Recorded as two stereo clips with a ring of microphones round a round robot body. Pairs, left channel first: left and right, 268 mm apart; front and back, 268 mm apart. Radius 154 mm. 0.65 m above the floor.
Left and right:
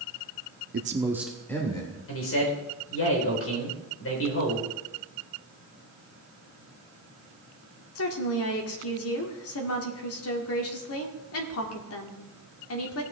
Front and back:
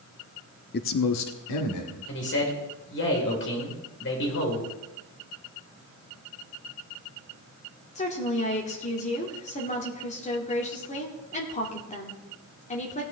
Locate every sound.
0.7 s a man speaking: 45° right, 0.8 m; by 2.0 s 15° left, 2 m
2.1 s a man speaking: 50° left, 3.5 m
8.0 s a woman speaking: 65° left, 1.9 m